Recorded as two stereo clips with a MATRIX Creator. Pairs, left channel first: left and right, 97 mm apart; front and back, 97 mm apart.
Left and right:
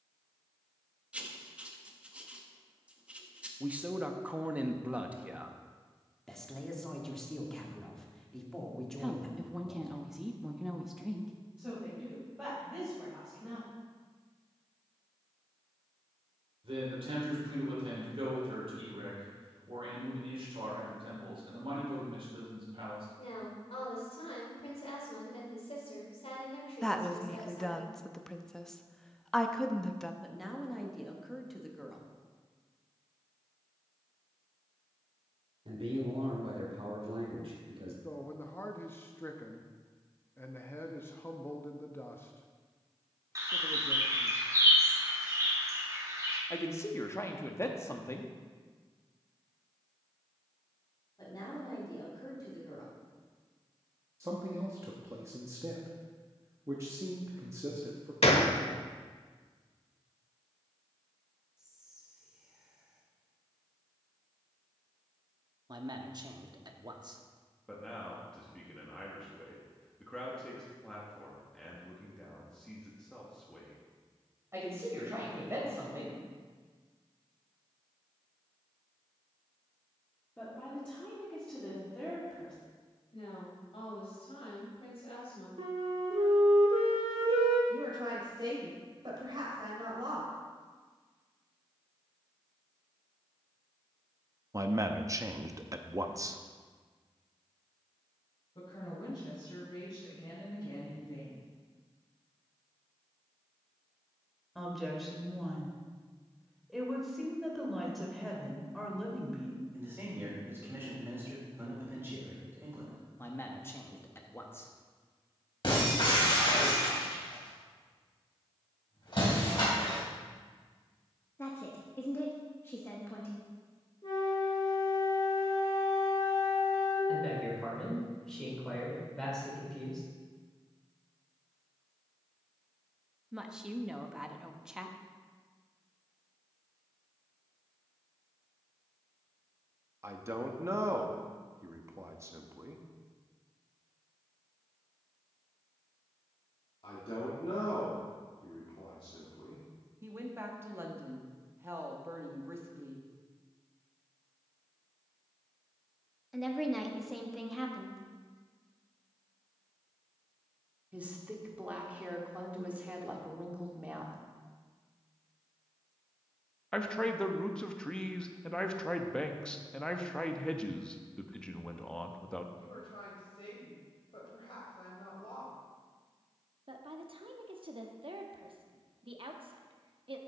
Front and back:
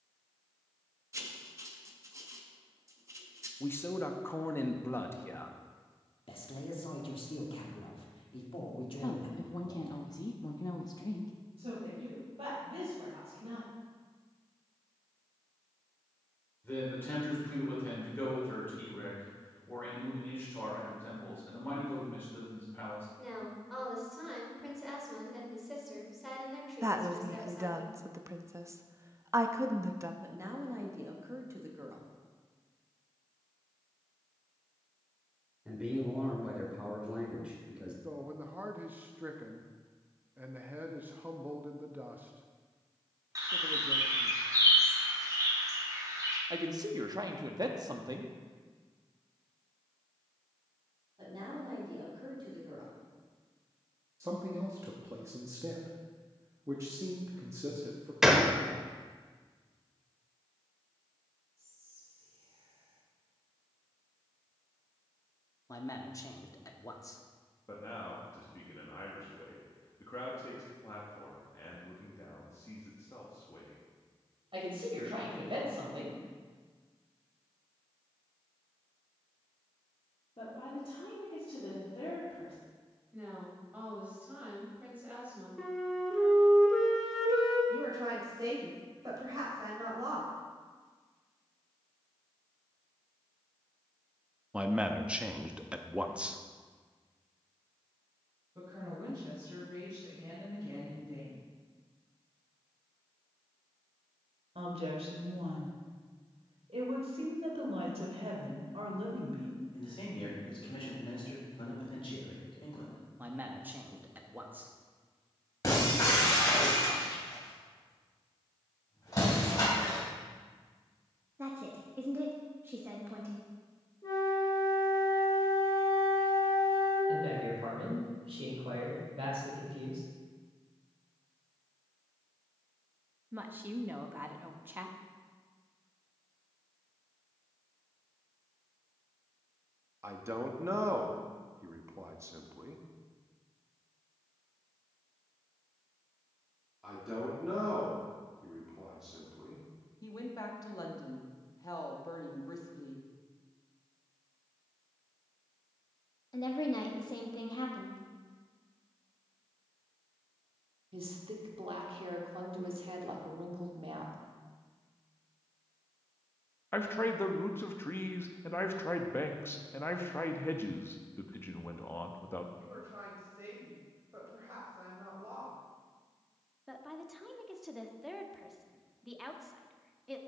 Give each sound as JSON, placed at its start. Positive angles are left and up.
{"t": 1.1, "sound": "writing", "azimuth_deg": -155, "distance_m": 0.9}
{"t": 3.6, "sound": "a man speaking", "azimuth_deg": -30, "distance_m": 0.5}
{"t": 6.3, "sound": "a man speaking", "azimuth_deg": 5, "distance_m": 1.5}
{"t": 9.0, "sound": "a woman speaking", "azimuth_deg": -5, "distance_m": 0.6}
{"t": 11.6, "sound": "a woman speaking", "azimuth_deg": -165, "distance_m": 3.0}
{"t": 16.6, "sound": "a man speaking", "azimuth_deg": -70, "distance_m": 2.5}
{"t": 23.2, "sound": "a woman speaking", "azimuth_deg": 90, "distance_m": 2.0}
{"t": 26.8, "sound": "a woman speaking", "azimuth_deg": 170, "distance_m": 0.5}
{"t": 30.2, "sound": "a woman speaking", "azimuth_deg": 180, "distance_m": 1.0}
{"t": 35.6, "sound": "a man speaking", "azimuth_deg": -100, "distance_m": 2.0}
{"t": 38.0, "sound": "a man speaking", "azimuth_deg": 130, "distance_m": 0.6}
{"t": 43.4, "sound": "a bird", "azimuth_deg": -140, "distance_m": 1.5}
{"t": 46.5, "sound": "a man speaking", "azimuth_deg": 145, "distance_m": 0.8}
{"t": 51.2, "sound": "a woman speaking", "azimuth_deg": 140, "distance_m": 4.0}
{"t": 54.2, "sound": "a man speaking", "azimuth_deg": -135, "distance_m": 0.8}
{"t": 58.2, "sound": "a gunshot", "azimuth_deg": 95, "distance_m": 0.8}
{"t": 61.6, "sound": "whispering", "azimuth_deg": -175, "distance_m": 1.9}
{"t": 65.7, "sound": "a man speaking", "azimuth_deg": -50, "distance_m": 0.9}
{"t": 67.7, "sound": "a man speaking", "azimuth_deg": 15, "distance_m": 1.3}
{"t": 74.5, "sound": "a man speaking", "azimuth_deg": -155, "distance_m": 3.0}
{"t": 80.4, "sound": "a woman speaking", "azimuth_deg": 15, "distance_m": 1.9}
{"t": 83.1, "sound": "a woman speaking", "azimuth_deg": 105, "distance_m": 3.0}
{"t": 85.6, "sound": "a flute", "azimuth_deg": -90, "distance_m": 1.4}
{"t": 87.7, "sound": "a woman speaking", "azimuth_deg": -130, "distance_m": 3.0}
{"t": 94.5, "sound": "a man speaking", "azimuth_deg": -110, "distance_m": 0.5}
{"t": 98.5, "sound": "a woman speaking", "azimuth_deg": 120, "distance_m": 4.0}
{"t": 104.5, "sound": "a woman speaking", "azimuth_deg": 180, "distance_m": 2.0}
{"t": 109.7, "sound": "a man speaking", "azimuth_deg": -25, "distance_m": 2.0}
{"t": 113.2, "sound": "a man speaking", "azimuth_deg": 125, "distance_m": 0.9}
{"t": 115.6, "sound": "breaking glass", "azimuth_deg": 55, "distance_m": 3.0}
{"t": 121.4, "sound": "a woman speaking", "azimuth_deg": 135, "distance_m": 1.0}
{"t": 124.0, "sound": "a flute", "azimuth_deg": 50, "distance_m": 3.0}
{"t": 127.1, "sound": "a man speaking", "azimuth_deg": 175, "distance_m": 3.0}
{"t": 133.3, "sound": "a woman speaking", "azimuth_deg": -160, "distance_m": 0.7}
{"t": 140.0, "sound": "a man speaking", "azimuth_deg": -135, "distance_m": 0.7}
{"t": 146.8, "sound": "a man speaking", "azimuth_deg": 95, "distance_m": 1.7}
{"t": 150.0, "sound": "a woman speaking", "azimuth_deg": -35, "distance_m": 1.0}
{"t": 156.3, "sound": "a woman speaking", "azimuth_deg": 0, "distance_m": 1.1}
{"t": 160.9, "sound": "a woman speaking", "azimuth_deg": -165, "distance_m": 1.3}
{"t": 166.7, "sound": "a man speaking", "azimuth_deg": 20, "distance_m": 0.6}
{"t": 172.6, "sound": "a woman speaking", "azimuth_deg": 115, "distance_m": 3.0}
{"t": 176.7, "sound": "a woman speaking", "azimuth_deg": -90, "distance_m": 0.8}